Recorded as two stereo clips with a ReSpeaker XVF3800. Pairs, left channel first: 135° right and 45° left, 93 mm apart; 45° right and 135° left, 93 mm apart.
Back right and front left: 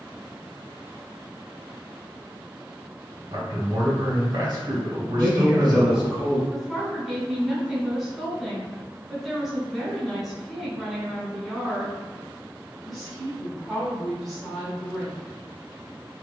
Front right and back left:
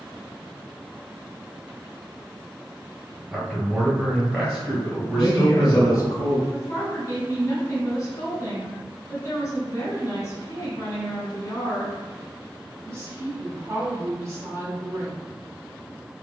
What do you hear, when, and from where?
3.3 s a man speaking: 70° left, 1.9 m
5.2 s a man speaking: 35° right, 1.0 m
6.5 s a woman speaking: 45° right, 1.2 m
12.8 s a woman speaking: 135° left, 1.1 m